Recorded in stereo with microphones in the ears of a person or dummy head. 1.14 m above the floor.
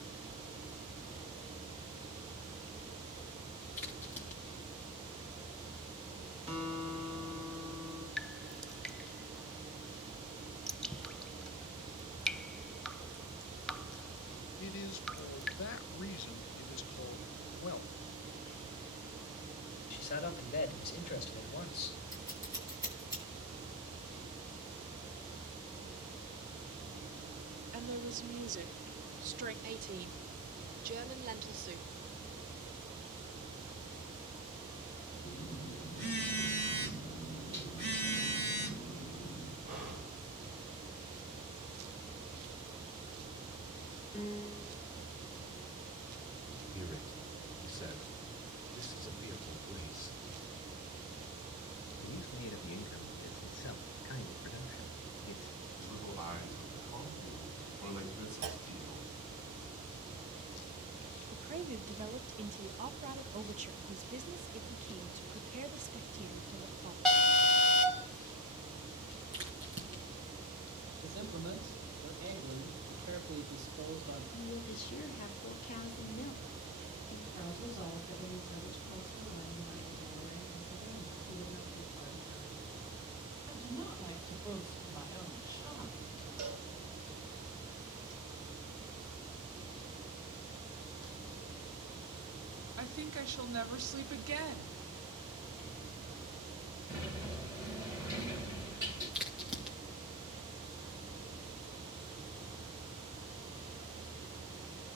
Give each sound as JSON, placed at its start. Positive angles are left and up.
{"t": 3.8, "sound": "a crack", "side_deg": 10, "distance_m": 3.5}
{"t": 6.5, "sound": "a guitar", "side_deg": -30, "distance_m": 6.0}
{"t": 8.2, "sound": "dripping", "side_deg": 5, "distance_m": 0.7}
{"t": 14.6, "sound": "a man speaking", "side_deg": 70, "distance_m": 1.0}
{"t": 19.9, "sound": "a man speaking", "side_deg": 40, "distance_m": 2.5}
{"t": 22.1, "sound": "scissors", "side_deg": -20, "distance_m": 8.5}
{"t": 27.7, "sound": "a woman speaking", "side_deg": -40, "distance_m": 0.8}
{"t": 29.6, "sound": "a woman speaking", "side_deg": -45, "distance_m": 0.9}
{"t": 35.2, "sound": "a phone buzzing", "side_deg": -30, "distance_m": 7.0}
{"t": 39.6, "sound": "breathing", "side_deg": -55, "distance_m": 4.0}
{"t": 44.1, "sound": "a piano", "side_deg": -5, "distance_m": 8.0}
{"t": 46.7, "sound": "a man speaking", "side_deg": -15, "distance_m": 2.5}
{"t": 52.0, "sound": "a man speaking", "side_deg": 65, "distance_m": 1.6}
{"t": 55.8, "sound": "a man speaking", "side_deg": -25, "distance_m": 9.0}
{"t": 58.4, "sound": "a clunk", "side_deg": -60, "distance_m": 1.1}
{"t": 61.3, "sound": "a woman speaking", "side_deg": -35, "distance_m": 1.0}
{"t": 67.0, "sound": "an alarm", "side_deg": 5, "distance_m": 3.0}
{"t": 69.3, "sound": "a crack", "side_deg": -25, "distance_m": 4.0}
{"t": 71.0, "sound": "a man speaking", "side_deg": -75, "distance_m": 3.0}
{"t": 74.3, "sound": "a woman speaking", "side_deg": 40, "distance_m": 2.5}
{"t": 77.3, "sound": "a woman speaking", "side_deg": -30, "distance_m": 7.5}
{"t": 83.5, "sound": "a woman speaking", "side_deg": -20, "distance_m": 4.5}
{"t": 86.4, "sound": "a cowbell", "side_deg": -50, "distance_m": 3.0}
{"t": 92.8, "sound": "a woman speaking", "side_deg": -80, "distance_m": 1.9}
{"t": 96.9, "sound": "a sliding door", "side_deg": -15, "distance_m": 9.0}
{"t": 99.1, "sound": "a crack", "side_deg": -5, "distance_m": 2.5}